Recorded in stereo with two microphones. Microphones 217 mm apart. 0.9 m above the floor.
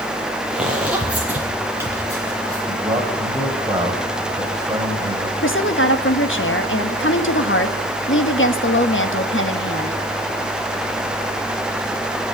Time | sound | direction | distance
0.5 | footsteps | 5° right (ahead or behind) | 4.5 m
2.7 | a man speaking | 15° right (ahead or behind) | 5 m
5.4 | a woman speaking | 60° left (ahead or behind) | 1.5 m